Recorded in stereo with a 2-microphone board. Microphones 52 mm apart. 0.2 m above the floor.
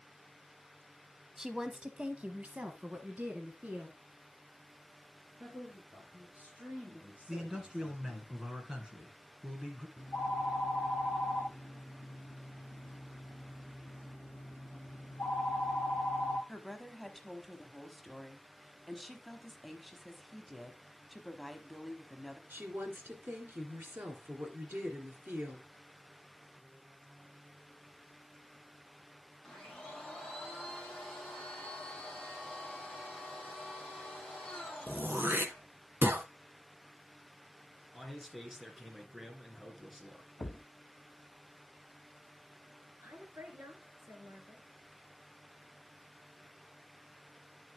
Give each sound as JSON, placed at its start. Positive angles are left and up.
{"t": 1.4, "sound": "a woman speaking", "side_deg": -10, "distance_m": 1.1}
{"t": 5.4, "sound": "a woman speaking", "side_deg": -25, "distance_m": 4.0}
{"t": 7.3, "sound": "a man speaking", "side_deg": -15, "distance_m": 2.5}
{"t": 10.0, "sound": "a phone ringing", "side_deg": 55, "distance_m": 2.0}
{"t": 16.5, "sound": "a woman speaking", "side_deg": 0, "distance_m": 1.1}
{"t": 22.5, "sound": "a woman speaking", "side_deg": -50, "distance_m": 2.0}
{"t": 29.4, "sound": "a blender", "side_deg": 10, "distance_m": 4.0}
{"t": 34.9, "sound": "throat clearing", "side_deg": -45, "distance_m": 1.0}
{"t": 37.9, "sound": "a man speaking", "side_deg": -5, "distance_m": 2.5}
{"t": 40.4, "sound": "a thud", "side_deg": 60, "distance_m": 1.0}
{"t": 43.0, "sound": "a woman speaking", "side_deg": -60, "distance_m": 2.5}